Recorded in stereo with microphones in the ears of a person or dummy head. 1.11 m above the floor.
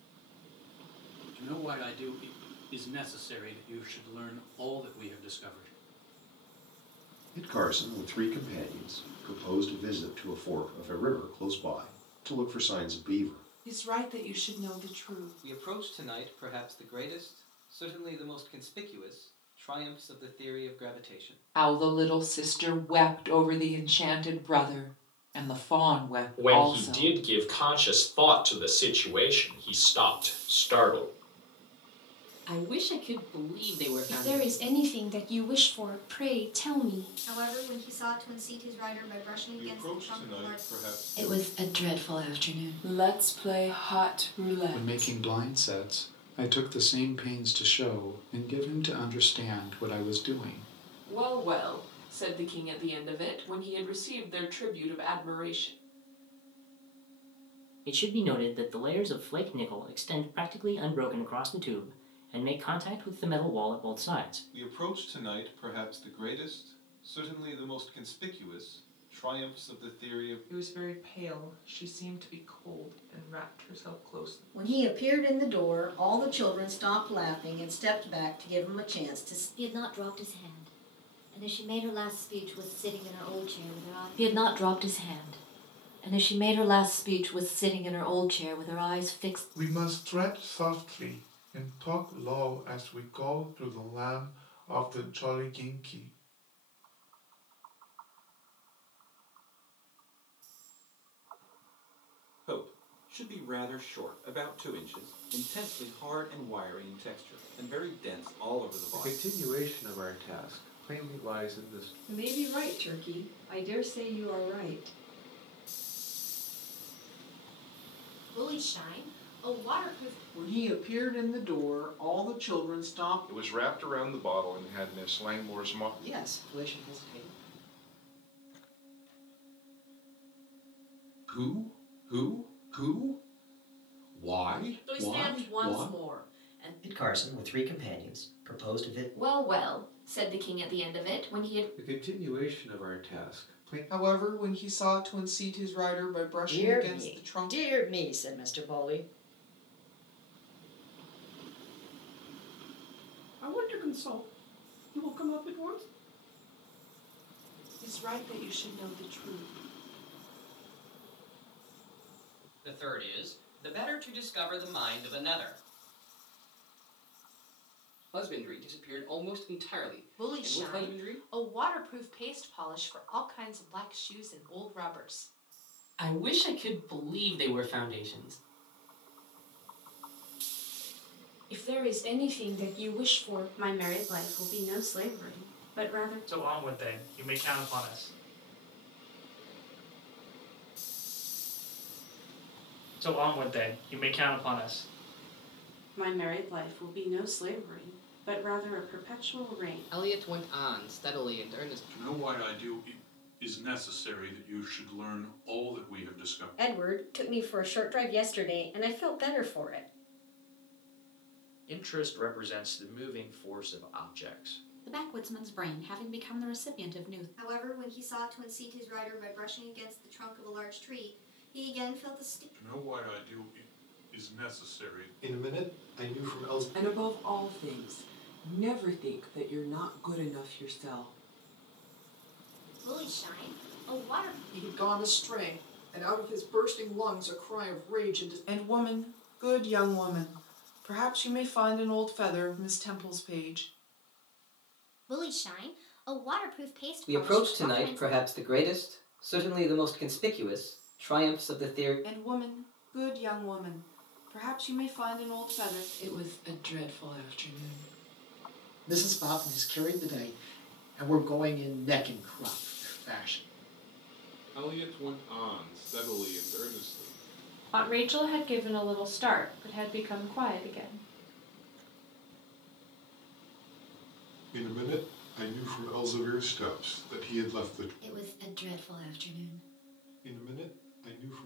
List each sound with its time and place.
1.4 s a man speaking: 65° right (ahead or behind), 1.3 m
7.3 s a man speaking: 70° right (ahead or behind), 1.0 m
13.7 s a woman speaking: 35° right (ahead or behind), 1.3 m
15.4 s a man speaking: 25° right (ahead or behind), 0.6 m
21.6 s a woman speaking: 15° left (ahead or behind), 0.6 m
26.4 s a man speaking: 15° right (ahead or behind), 1.0 m
32.5 s a man speaking: 80° right, 1.2 m
34.1 s a woman speaking: centre (ahead or behind), 0.7 m
37.3 s a woman speaking: 45° right (ahead or behind), 1.3 m
39.6 s a man speaking: 40° right (ahead or behind), 0.8 m
41.2 s a woman speaking: centre (ahead or behind), 1.2 m
42.8 s a woman speaking: 10° right (ahead or behind), 0.7 m
44.7 s a man speaking: 25° left (ahead or behind), 0.7 m
51.1 s a woman speaking: 60° right (ahead or behind), 1.5 m
57.9 s a man speaking: 65° right (ahead or behind), 0.7 m
64.5 s a man speaking: 25° right (ahead or behind), 1.0 m
70.5 s a woman speaking: 10° right (ahead or behind), 1.2 m
74.5 s a woman speaking: 65° right (ahead or behind), 1.1 m
79.6 s a woman speaking: 15° left (ahead or behind), 1.1 m
84.2 s a woman speaking: 10° left (ahead or behind), 0.6 m
89.5 s a man speaking: 45° right (ahead or behind), 1.1 m
102.5 s a man speaking: 45° right (ahead or behind), 0.9 m
108.9 s a man speaking: 20° right (ahead or behind), 0.6 m
112.1 s a woman speaking: 45° right (ahead or behind), 0.7 m
118.3 s a woman speaking: 45° right (ahead or behind), 1.6 m
120.3 s a woman speaking: 10° right (ahead or behind), 0.8 m
123.3 s a man speaking: 10° right (ahead or behind), 0.6 m
126.0 s a man speaking: 70° right (ahead or behind), 1.1 m
131.3 s a man speaking: 30° right (ahead or behind), 0.8 m
134.9 s a woman speaking: 50° right (ahead or behind), 1.2 m
136.8 s a man speaking: 75° right (ahead or behind), 1.8 m
139.1 s a woman speaking: 70° right (ahead or behind), 1.7 m
141.8 s a man speaking: 50° right (ahead or behind), 0.9 m
143.9 s a woman speaking: 20° left (ahead or behind), 0.7 m
146.5 s a woman speaking: 30° left (ahead or behind), 0.5 m
153.4 s a man speaking: 40° right (ahead or behind), 0.7 m
157.8 s a woman speaking: 40° right (ahead or behind), 1.1 m
162.6 s a man speaking: 75° right (ahead or behind), 1.8 m
168.1 s a man speaking: 40° right (ahead or behind), 1.1 m
170.2 s a woman speaking: centre (ahead or behind), 0.7 m
176.0 s a man speaking: 75° right (ahead or behind), 1.8 m
181.5 s a woman speaking: 60° right (ahead or behind), 1.4 m
183.6 s a woman speaking: 65° right (ahead or behind), 1.1 m
186.3 s a man speaking: 45° right (ahead or behind), 1.5 m
193.0 s a man speaking: 5° left (ahead or behind), 1.1 m
196.0 s a woman speaking: 30° right (ahead or behind), 0.8 m
199.9 s a man speaking: 25° left (ahead or behind), 0.6 m
201.9 s a man speaking: 60° right (ahead or behind), 1.3 m
206.6 s a woman speaking: 60° left (ahead or behind), 0.7 m
211.7 s a man speaking: 45° left (ahead or behind), 0.6 m
214.9 s a woman speaking: centre (ahead or behind), 0.7 m
217.4 s a woman speaking: 70° right (ahead or behind), 1.9 m
222.5 s a man speaking: 70° right (ahead or behind), 1.4 m
225.2 s a man speaking: 45° right (ahead or behind), 1.4 m
226.7 s a woman speaking: 75° right (ahead or behind), 0.7 m
232.8 s a woman speaking: 45° right (ahead or behind), 1.5 m
234.5 s a woman speaking: 70° right (ahead or behind), 1.8 m
238.5 s a woman speaking: 60° left (ahead or behind), 0.7 m
245.1 s a woman speaking: centre (ahead or behind), 0.5 m
247.1 s a man speaking: 70° right (ahead or behind), 1.3 m
252.0 s a woman speaking: 30° left (ahead or behind), 0.6 m
255.9 s a woman speaking: centre (ahead or behind), 1.0 m
258.9 s a man speaking: 70° right (ahead or behind), 1.3 m
264.6 s a man speaking: 65° right (ahead or behind), 0.6 m
267.7 s a woman speaking: 15° right (ahead or behind), 0.6 m
274.5 s a man speaking: 55° right (ahead or behind), 1.1 m
278.0 s a woman speaking: 70° right (ahead or behind), 1.8 m
280.2 s a man speaking: 5° right (ahead or behind), 0.9 m